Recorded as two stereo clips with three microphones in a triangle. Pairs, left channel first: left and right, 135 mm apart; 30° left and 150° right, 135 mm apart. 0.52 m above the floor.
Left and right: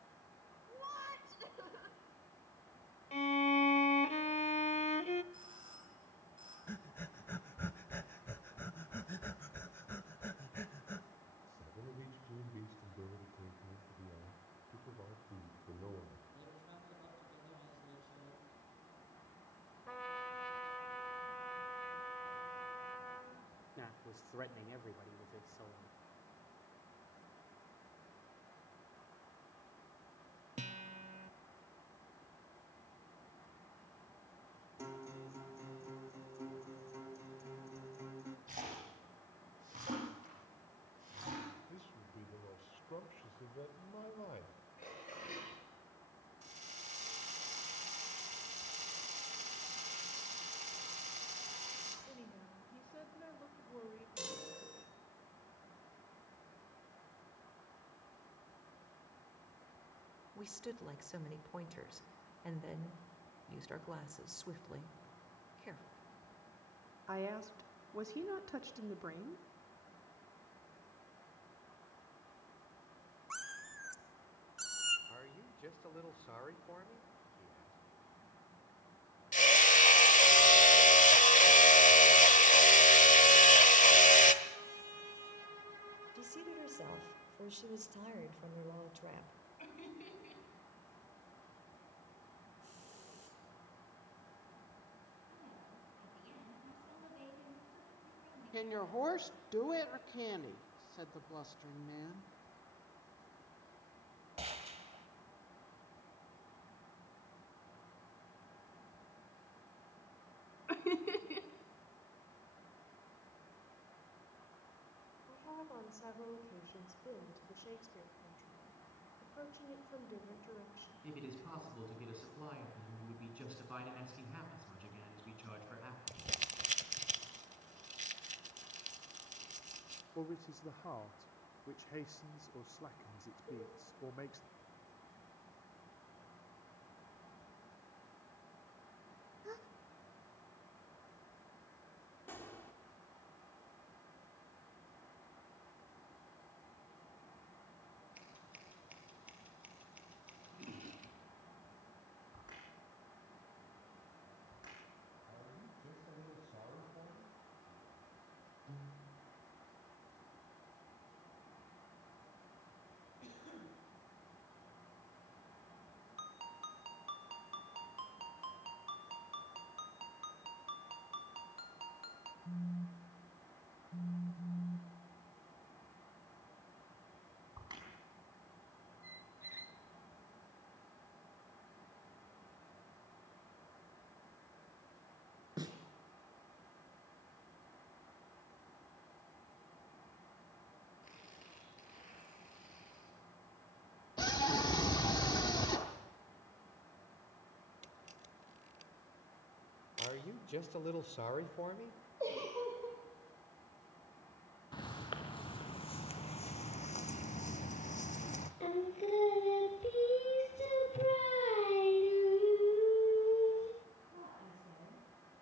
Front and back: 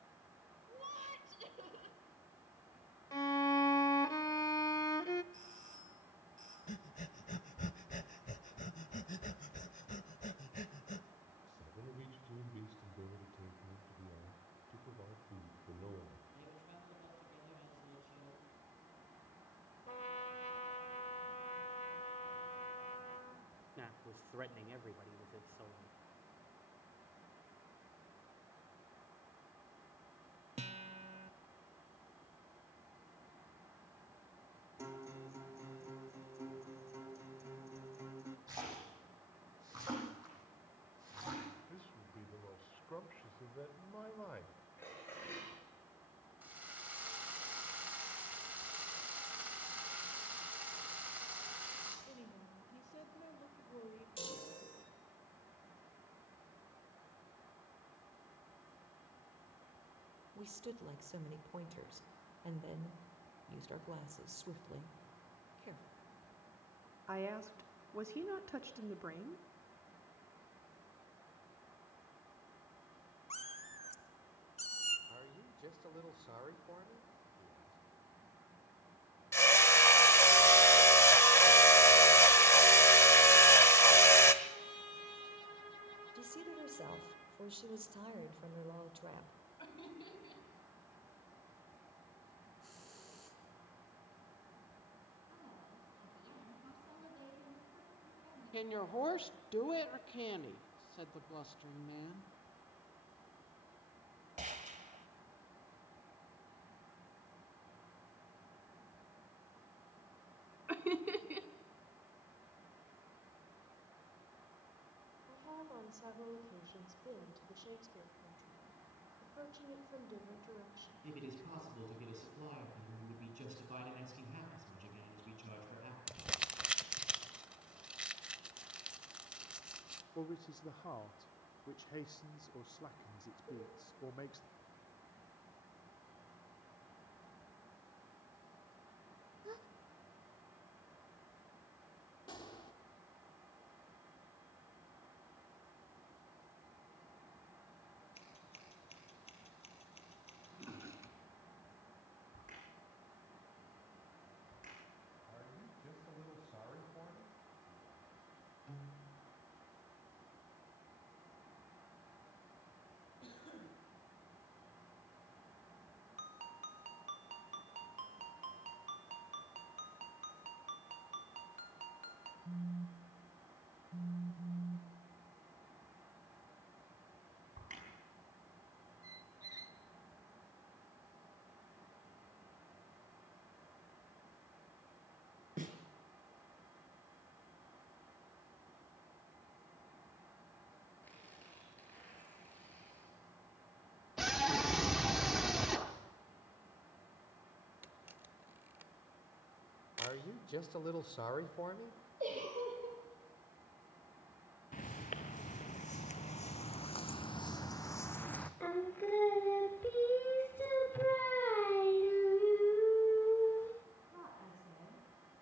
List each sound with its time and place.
0.7 s laughter: 155° right, 1.7 m
3.1 s a violin: 85° left, 0.6 m
5.3 s a doorbell: 140° right, 5 m
6.7 s breathing: 20° left, 0.6 m
11.5 s a man speaking: 155° right, 1.7 m
16.3 s a man speaking: 145° right, 5 m
19.9 s a trumpet: 5° left, 2.0 m
23.8 s a man speaking: 145° left, 1.2 m
30.6 s a guitar: 115° right, 0.6 m
34.8 s a guitar: 120° right, 1.4 m
38.5 s a splash: 85° right, 9.5 m
41.7 s a man speaking: 105° left, 1.5 m
44.8 s dishes clattering: 100° left, 6 m
46.4 s a drill: 75° right, 3.5 m
52.1 s a woman speaking: 10° left, 1.5 m
54.2 s a chime: 10° right, 2.5 m
60.4 s a woman speaking: 175° right, 1.4 m
67.1 s a woman speaking: 110° right, 1.2 m
73.3 s a cat meowing: 5° right, 0.9 m
75.1 s a man speaking: 165° left, 1.4 m
79.3 s hammering: 100° left, 1.1 m
84.4 s a trumpet: 20° right, 6.5 m
86.2 s a woman speaking: 110° right, 1.5 m
89.6 s laughter: 80° left, 4 m
92.6 s a hiss: 60° right, 5.5 m
95.3 s a woman speaking: 95° right, 6 m
98.5 s a woman speaking: 50° left, 0.9 m
104.4 s a gunshot: 130° right, 1.5 m
110.7 s laughter: 145° left, 1.4 m
115.3 s a woman speaking: 155° left, 2.5 m
121.0 s a man speaking: 170° right, 7 m
126.1 s crumpling: 70° right, 0.8 m
130.2 s a man speaking: 50° left, 0.7 m
133.5 s a cowbell: 135° left, 2 m
139.4 s a gasp: 140° right, 0.6 m
142.3 s a gunshot: 30° left, 1.5 m
148.2 s scissors: 10° right, 3.5 m
150.5 s a drawer: 80° right, 1.5 m
152.3 s a crack: 145° right, 7.5 m
155.3 s a man speaking: 65° right, 3 m
158.7 s a piano: 50° right, 1.3 m
163.2 s a cough: 75° left, 3.5 m
166.2 s a ringtone: 130° right, 1.1 m
172.4 s a phone buzzing: 150° left, 1.5 m
177.6 s a crack: 145° right, 5.5 m
179.0 s a squeak: 140° right, 0.7 m
185.6 s a snare drum: 150° right, 2.5 m
191.0 s tearing paper: 105° left, 5.5 m
194.2 s a scream: 125° left, 1.0 m
197.8 s a camera shutter: 75° right, 0.7 m
200.0 s a man speaking: 75° left, 1.2 m
202.2 s a giggle: 160° right, 4.5 m
204.7 s footsteps: 35° left, 2 m; by 208.5 s 110° left, 1.2 m
208.6 s singing: 100° left, 0.6 m
214.1 s a woman speaking: 70° right, 5 m